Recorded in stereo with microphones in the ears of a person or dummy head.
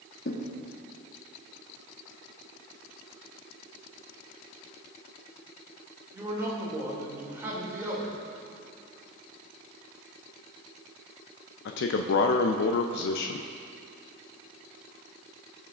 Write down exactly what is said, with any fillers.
You are not the one, and you haven't the other. I take a broader and bolder position.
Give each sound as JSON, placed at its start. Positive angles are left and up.
{"t": 0.2, "sound": "a thud", "side_deg": 60, "distance_m": 1.3}
{"t": 6.1, "sound": "a man speaking", "side_deg": -10, "distance_m": 2.5}
{"t": 11.7, "sound": "a man speaking", "side_deg": 65, "distance_m": 0.5}